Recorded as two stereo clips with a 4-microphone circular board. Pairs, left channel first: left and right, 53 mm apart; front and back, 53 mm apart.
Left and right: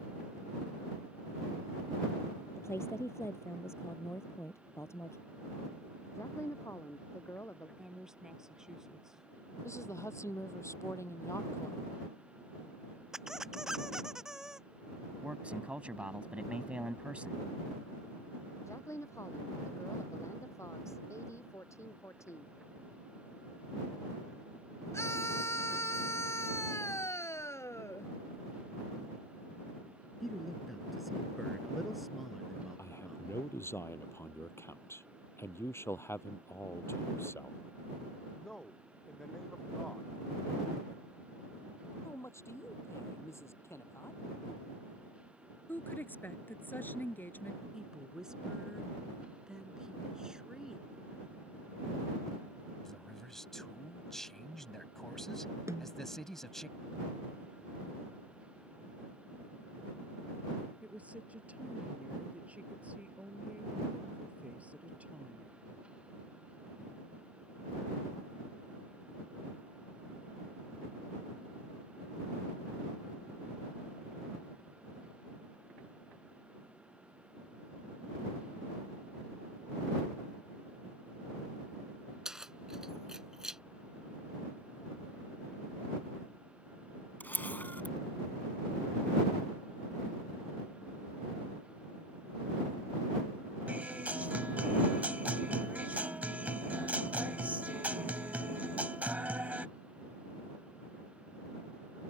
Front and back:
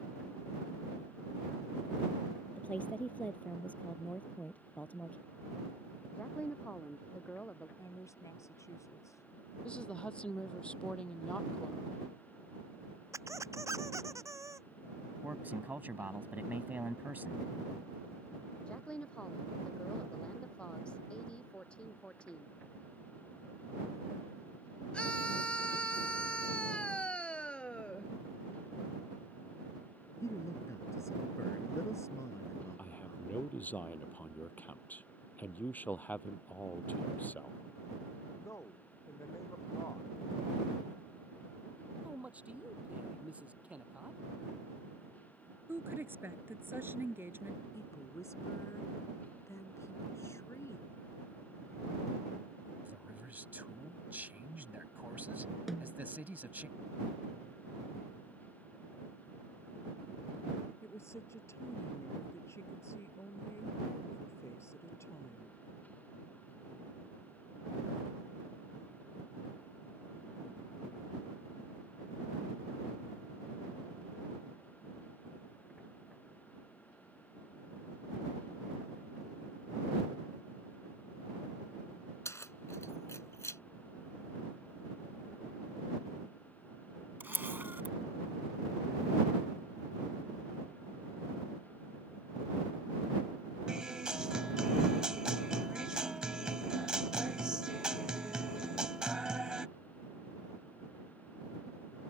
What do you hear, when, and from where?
2.6 s a woman speaking: 60° left
6.2 s a woman speaking: 65° left
7.8 s a woman speaking: 15° right
9.6 s a woman speaking: 70° left
13.1 s a squeak: 170° right
15.2 s a man speaking: 145° right
18.7 s a woman speaking: 70° left
24.9 s a scream: 65° left
30.2 s a man speaking: 5° right
32.8 s a man speaking: 55° left
38.4 s a man speaking: 10° left
42.0 s a man speaking: 115° left
45.7 s a woman speaking: 140° left
47.7 s a woman speaking: 15° right
52.9 s a man speaking: 165° left
55.7 s a snare drum: 90° right
60.8 s a woman speaking: 30° right
82.2 s keys jangling: 15° right
87.2 s a camera shutter: 135° left
93.7 s a guitar: 115° right